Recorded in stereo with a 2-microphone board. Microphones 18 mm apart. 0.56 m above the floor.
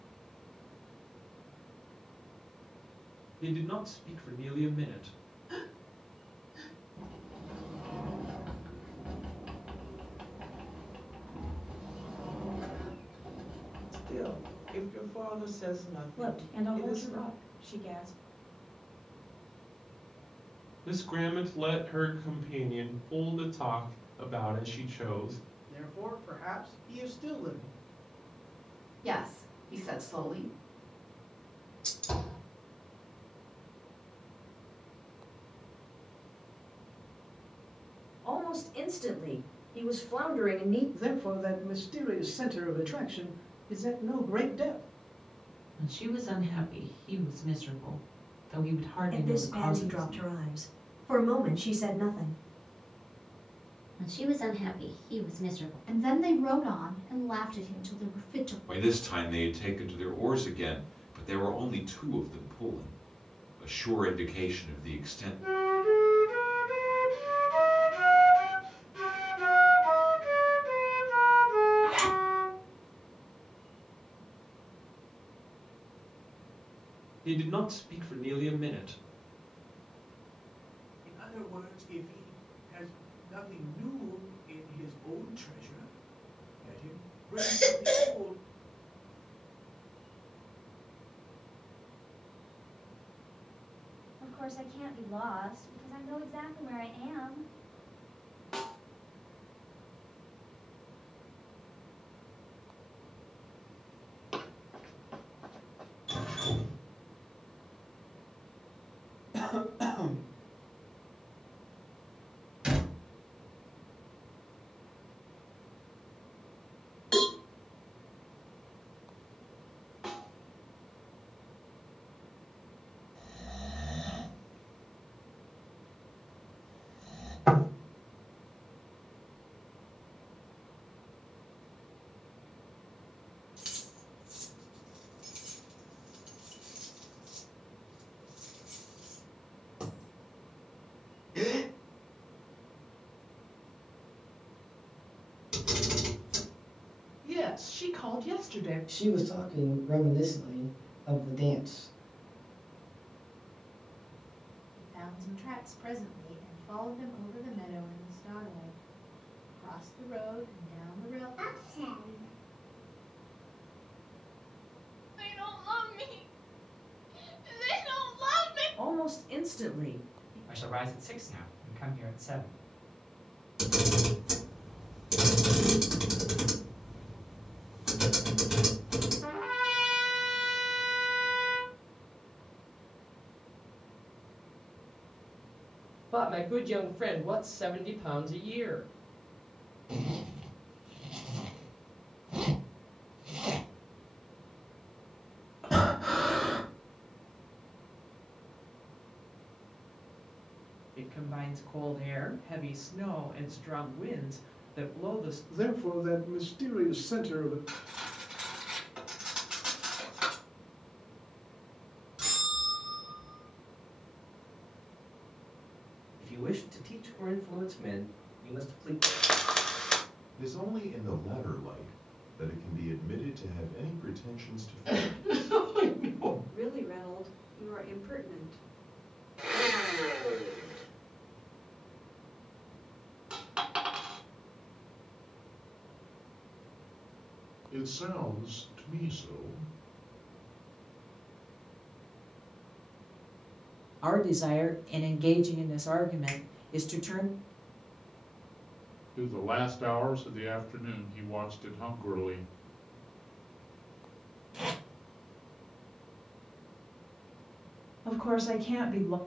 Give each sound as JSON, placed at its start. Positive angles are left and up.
{"t": 3.4, "sound": "a man speaking", "side_deg": -15, "distance_m": 0.8}
{"t": 5.5, "sound": "a gasp", "side_deg": -40, "distance_m": 1.5}
{"t": 7.0, "sound": "a sliding door", "side_deg": -85, "distance_m": 1.1}
{"t": 13.9, "sound": "a woman speaking", "side_deg": 0, "distance_m": 0.9}
{"t": 16.2, "sound": "a woman speaking", "side_deg": 25, "distance_m": 0.9}
{"t": 20.9, "sound": "a man speaking", "side_deg": 0, "distance_m": 0.9}
{"t": 25.7, "sound": "a man speaking", "side_deg": -5, "distance_m": 1.0}
{"t": 29.0, "sound": "a woman speaking", "side_deg": -50, "distance_m": 1.6}
{"t": 31.8, "sound": "a gunshot", "side_deg": 80, "distance_m": 0.8}
{"t": 38.2, "sound": "a woman speaking", "side_deg": 30, "distance_m": 1.1}
{"t": 40.9, "sound": "a man speaking", "side_deg": -50, "distance_m": 1.1}
{"t": 45.8, "sound": "a woman speaking", "side_deg": -40, "distance_m": 1.8}
{"t": 49.1, "sound": "a woman speaking", "side_deg": -20, "distance_m": 1.6}
{"t": 54.0, "sound": "a woman speaking", "side_deg": 40, "distance_m": 1.2}
{"t": 55.9, "sound": "a woman speaking", "side_deg": 40, "distance_m": 1.0}
{"t": 58.7, "sound": "a man speaking", "side_deg": 20, "distance_m": 1.0}
{"t": 65.4, "sound": "a flute", "side_deg": -30, "distance_m": 0.9}
{"t": 71.8, "sound": "a zipper", "side_deg": -45, "distance_m": 1.4}
{"t": 77.2, "sound": "a man speaking", "side_deg": -55, "distance_m": 1.1}
{"t": 81.0, "sound": "a man speaking", "side_deg": -40, "distance_m": 1.0}
{"t": 87.4, "sound": "a baby crying", "side_deg": 75, "distance_m": 0.5}
{"t": 94.2, "sound": "a woman speaking", "side_deg": -50, "distance_m": 1.7}
{"t": 98.5, "sound": "a snare drum", "side_deg": 25, "distance_m": 0.6}
{"t": 104.3, "sound": "running footsteps", "side_deg": -20, "distance_m": 0.8}
{"t": 106.1, "sound": "dripping", "side_deg": 25, "distance_m": 0.7}
{"t": 109.3, "sound": "a cough", "side_deg": -5, "distance_m": 0.6}
{"t": 112.6, "sound": "a door slam", "side_deg": -55, "distance_m": 1.6}
{"t": 117.1, "sound": "a cowbell", "side_deg": 40, "distance_m": 0.9}
{"t": 120.0, "sound": "a snare drum", "side_deg": -15, "distance_m": 1.1}
{"t": 123.2, "sound": "snoring", "side_deg": 35, "distance_m": 0.9}
{"t": 127.5, "sound": "knocking", "side_deg": -25, "distance_m": 0.5}
{"t": 133.6, "sound": "keys jangling", "side_deg": -50, "distance_m": 1.4}
{"t": 139.8, "sound": "a dropped coin", "side_deg": -60, "distance_m": 1.3}
{"t": 141.3, "sound": "a gasp", "side_deg": 20, "distance_m": 0.6}
{"t": 145.5, "sound": "a camera shutter", "side_deg": -35, "distance_m": 1.9}
{"t": 147.2, "sound": "a woman speaking", "side_deg": -30, "distance_m": 1.3}
{"t": 148.9, "sound": "a man speaking", "side_deg": 10, "distance_m": 1.6}
{"t": 154.8, "sound": "a woman speaking", "side_deg": -35, "distance_m": 1.6}
{"t": 161.4, "sound": "a child speaking", "side_deg": -50, "distance_m": 0.9}
{"t": 165.2, "sound": "crying", "side_deg": 20, "distance_m": 0.7}
{"t": 168.8, "sound": "a woman speaking", "side_deg": -15, "distance_m": 0.7}
{"t": 170.5, "sound": "a man speaking", "side_deg": -35, "distance_m": 1.7}
{"t": 173.6, "sound": "a camera shutter", "side_deg": -30, "distance_m": 1.7}
{"t": 179.2, "sound": "a trumpet", "side_deg": -45, "distance_m": 0.6}
{"t": 186.1, "sound": "a woman speaking", "side_deg": -30, "distance_m": 1.0}
{"t": 189.9, "sound": "a zipper", "side_deg": -50, "distance_m": 0.5}
{"t": 195.6, "sound": "breathing", "side_deg": 0, "distance_m": 1.0}
{"t": 201.0, "sound": "a woman speaking", "side_deg": -15, "distance_m": 0.7}
{"t": 205.5, "sound": "a man speaking", "side_deg": 15, "distance_m": 0.8}
{"t": 207.7, "sound": "cutlery clinking", "side_deg": -60, "distance_m": 1.6}
{"t": 212.2, "sound": "a bell", "side_deg": -45, "distance_m": 1.7}
{"t": 216.2, "sound": "a man speaking", "side_deg": -20, "distance_m": 1.5}
{"t": 219.0, "sound": "frying", "side_deg": 45, "distance_m": 0.5}
{"t": 220.4, "sound": "a man speaking", "side_deg": -30, "distance_m": 1.0}
{"t": 224.8, "sound": "a giggle", "side_deg": -35, "distance_m": 1.7}
{"t": 226.5, "sound": "a woman speaking", "side_deg": 5, "distance_m": 1.4}
{"t": 229.4, "sound": "a blender", "side_deg": -75, "distance_m": 1.0}
{"t": 233.3, "sound": "a dropped coin", "side_deg": -55, "distance_m": 0.6}
{"t": 237.7, "sound": "a man speaking", "side_deg": -55, "distance_m": 1.2}
{"t": 244.0, "sound": "a woman speaking", "side_deg": -25, "distance_m": 0.6}
{"t": 246.3, "sound": "a finger snap", "side_deg": -45, "distance_m": 1.6}
{"t": 249.2, "sound": "a man speaking", "side_deg": 25, "distance_m": 0.7}
{"t": 254.5, "sound": "tape being pulled", "side_deg": -35, "distance_m": 1.2}
{"t": 258.1, "sound": "a woman speaking", "side_deg": 5, "distance_m": 1.0}